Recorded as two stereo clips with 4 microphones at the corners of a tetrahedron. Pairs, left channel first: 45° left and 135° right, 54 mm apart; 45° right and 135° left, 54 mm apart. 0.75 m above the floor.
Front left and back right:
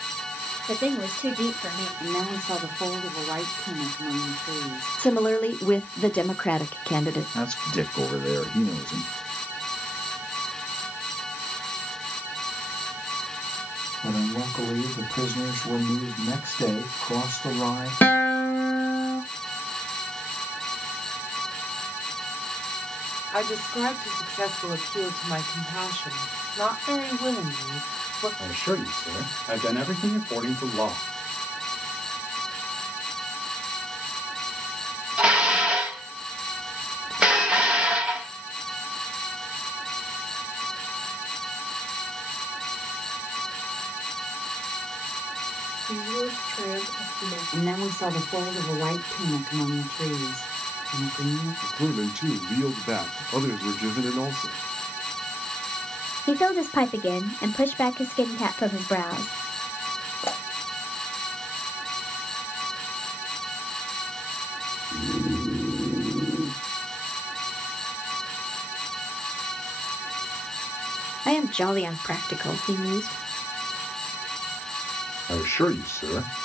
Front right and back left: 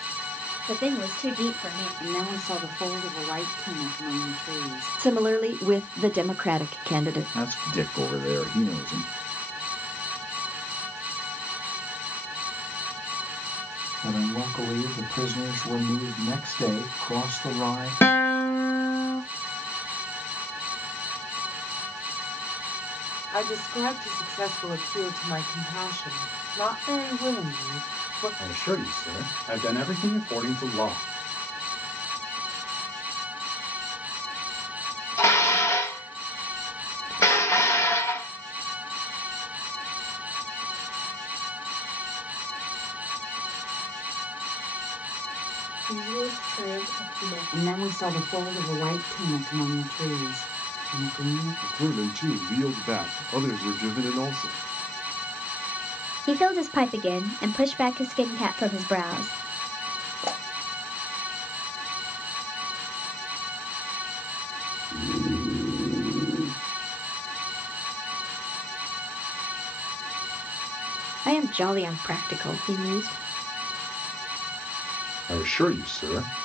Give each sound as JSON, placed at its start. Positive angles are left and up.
{"t": 0.7, "sound": "a woman speaking", "azimuth_deg": -175, "distance_m": 0.8}
{"t": 2.0, "sound": "a woman speaking", "azimuth_deg": -130, "distance_m": 0.8}
{"t": 5.0, "sound": "a woman speaking", "azimuth_deg": 95, "distance_m": 0.5}
{"t": 7.3, "sound": "a man speaking", "azimuth_deg": -15, "distance_m": 0.7}
{"t": 14.0, "sound": "a man speaking", "azimuth_deg": 10, "distance_m": 2.0}
{"t": 18.0, "sound": "a guitar", "azimuth_deg": -5, "distance_m": 0.9}
{"t": 23.3, "sound": "a woman speaking", "azimuth_deg": -30, "distance_m": 1.5}
{"t": 28.4, "sound": "a man speaking", "azimuth_deg": -40, "distance_m": 1.9}
{"t": 35.2, "sound": "dishes clattering", "azimuth_deg": -60, "distance_m": 1.0}
{"t": 45.9, "sound": "a woman speaking", "azimuth_deg": -30, "distance_m": 2.5}
{"t": 47.5, "sound": "a woman speaking", "azimuth_deg": -25, "distance_m": 2.0}
{"t": 51.6, "sound": "a man speaking", "azimuth_deg": 170, "distance_m": 0.6}
{"t": 56.3, "sound": "a woman speaking", "azimuth_deg": 65, "distance_m": 0.5}
{"t": 60.2, "sound": "a pop", "azimuth_deg": 90, "distance_m": 0.8}
{"t": 64.9, "sound": "snoring", "azimuth_deg": -50, "distance_m": 0.8}
{"t": 71.2, "sound": "a woman speaking", "azimuth_deg": 110, "distance_m": 0.6}
{"t": 75.3, "sound": "a man speaking", "azimuth_deg": 30, "distance_m": 1.2}